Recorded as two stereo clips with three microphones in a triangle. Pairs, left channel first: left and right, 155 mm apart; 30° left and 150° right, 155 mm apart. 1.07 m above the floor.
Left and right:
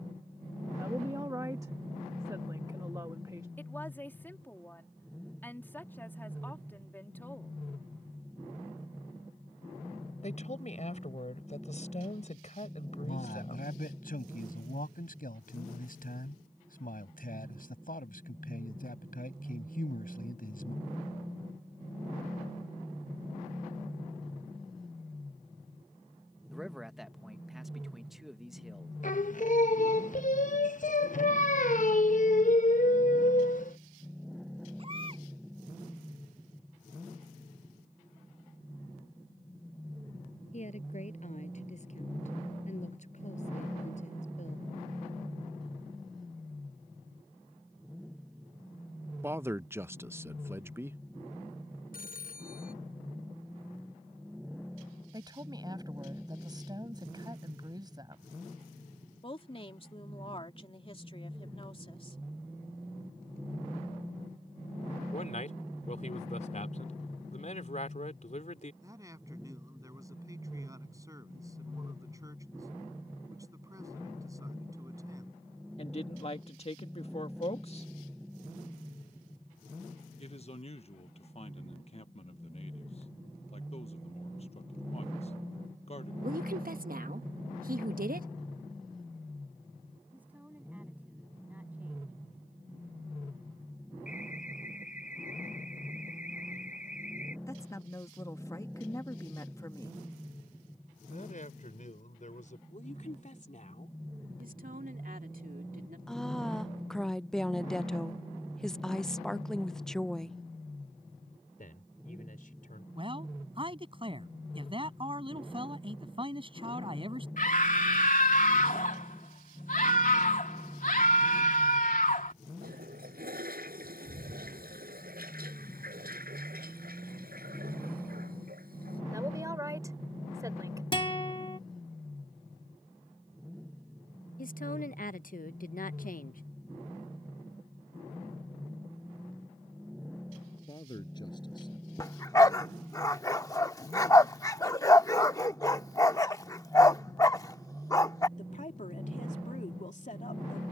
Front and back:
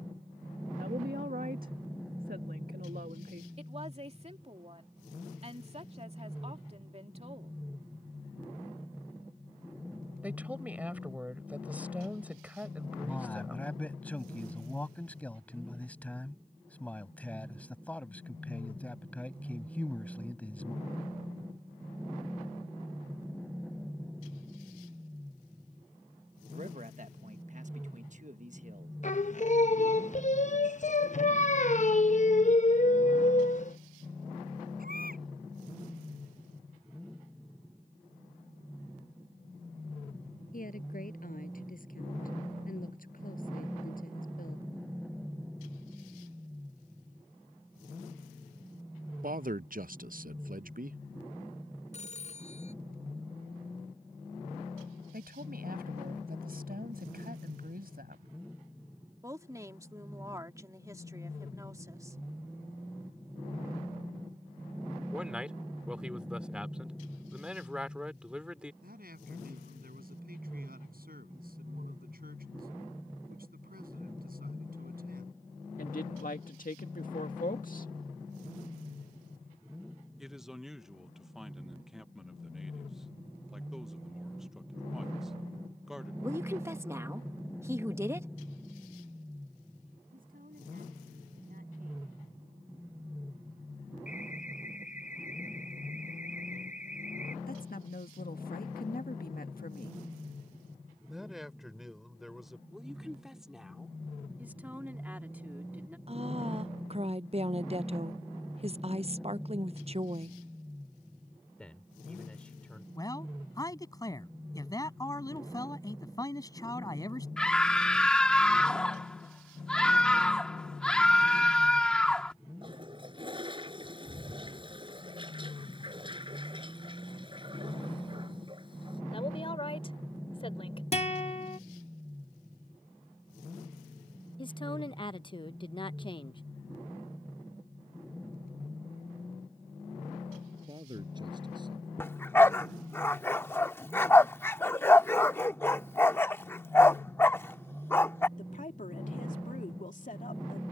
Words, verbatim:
That will be all right, said Link in a low, impatient. It was a simple one, and such as has often been told. They told me afterward that the stones had cut and bruised My, them. But I bet Chunky is a walking skeleton by this time, smiled Tad as the thought of his companion's appetite came humorously into his mind. The river at that point passed between two of these hills. I'm gonna be so proud. He had a great eye to discount and looked closely into his bill. Bother Justice, said Fledgeby. They told me afterward that the stones had cut and bruised them. Both names loom large in the history of hypnosis. One night, while he was thus absent, the men of Rattra delivered the... That afternoon, there was a patriotic service in one of the churches, which the president decided to attend. And didn't like to take it before folks? It is unusual to find an encampment of the natives, like those of the more obstructed whites, guarded... Will you confess now? He who did it? His tone and attitude did not change. That snub-nosed little fright could never be meant for me. That afternoon, there was a... Will you confess now? His tone and attitude did not... Ah, cried Bernadetto, his eyes sparkling with joy. Then, even as she turned... Well, I declare, if that our little fella ain't the finest child I ever... That will be all right, said Link. His tone and attitude did not change. Father Justice. The piper and his brood will set up the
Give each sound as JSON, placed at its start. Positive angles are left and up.
{"t": 0.8, "sound": "a woman speaking", "azimuth_deg": -155}
{"t": 3.6, "sound": "a woman speaking", "azimuth_deg": 165}
{"t": 10.2, "sound": "a woman speaking", "azimuth_deg": 130}
{"t": 13.0, "sound": "a man speaking", "azimuth_deg": 110}
{"t": 26.5, "sound": "a man speaking", "azimuth_deg": 180}
{"t": 29.0, "sound": "singing", "azimuth_deg": 65}
{"t": 34.8, "sound": "a baby crying", "azimuth_deg": -140}
{"t": 40.5, "sound": "a woman speaking", "azimuth_deg": 50}
{"t": 49.2, "sound": "a man speaking", "azimuth_deg": -165}
{"t": 51.9, "sound": "a phone ringing", "azimuth_deg": 70}
{"t": 55.1, "sound": "a woman speaking", "azimuth_deg": -155}
{"t": 59.2, "sound": "a woman speaking", "azimuth_deg": 140}
{"t": 65.1, "sound": "a man speaking", "azimuth_deg": 125}
{"t": 68.8, "sound": "a man speaking", "azimuth_deg": -160}
{"t": 75.8, "sound": "a woman speaking", "azimuth_deg": 45}
{"t": 80.2, "sound": "a man speaking", "azimuth_deg": 125}
{"t": 86.2, "sound": "a woman speaking", "azimuth_deg": -75}
{"t": 90.1, "sound": "a woman speaking", "azimuth_deg": -170}
{"t": 94.1, "sound": "an alarm", "azimuth_deg": 60}
{"t": 97.5, "sound": "a woman speaking", "azimuth_deg": 20}
{"t": 101.1, "sound": "a man speaking", "azimuth_deg": 120}
{"t": 102.7, "sound": "a woman speaking", "azimuth_deg": 125}
{"t": 104.4, "sound": "a woman speaking", "azimuth_deg": -70}
{"t": 106.1, "sound": "a woman speaking", "azimuth_deg": 175}
{"t": 111.6, "sound": "a man speaking", "azimuth_deg": 115}
{"t": 113.0, "sound": "a man speaking", "azimuth_deg": -35}
{"t": 117.4, "sound": "a scream", "azimuth_deg": 115}
{"t": 122.6, "sound": "a toilet flushing", "azimuth_deg": -95}
{"t": 129.1, "sound": "a woman speaking", "azimuth_deg": -20}
{"t": 130.9, "sound": "a guitar", "azimuth_deg": 50}
{"t": 134.4, "sound": "a woman speaking", "azimuth_deg": 80}
{"t": 140.7, "sound": "a man speaking", "azimuth_deg": 150}
{"t": 142.0, "sound": "a dog barking", "azimuth_deg": 75}
{"t": 148.4, "sound": "a woman speaking", "azimuth_deg": 60}